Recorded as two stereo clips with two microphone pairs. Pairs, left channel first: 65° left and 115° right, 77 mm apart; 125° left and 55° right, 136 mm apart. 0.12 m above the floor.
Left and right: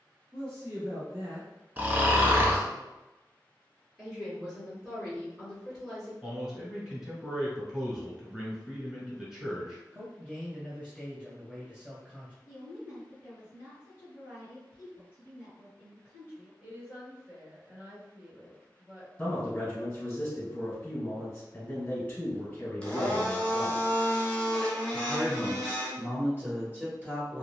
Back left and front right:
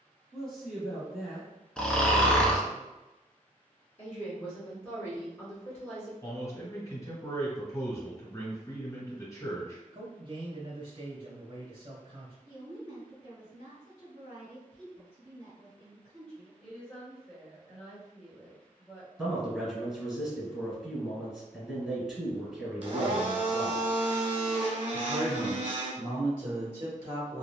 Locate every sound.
0.3 s a man speaking: 145° right, 1.8 m
1.8 s snoring: 155° right, 0.6 m
4.0 s a woman speaking: 175° left, 1.7 m
6.2 s a man speaking: 170° left, 1.7 m
9.9 s a man speaking: 50° right, 1.9 m
12.5 s a woman speaking: 65° right, 2.0 m
16.6 s a woman speaking: 150° right, 1.9 m
19.2 s a man speaking: 20° left, 1.2 m
22.8 s a blender: 15° right, 0.9 m
24.9 s a man speaking: 70° right, 1.8 m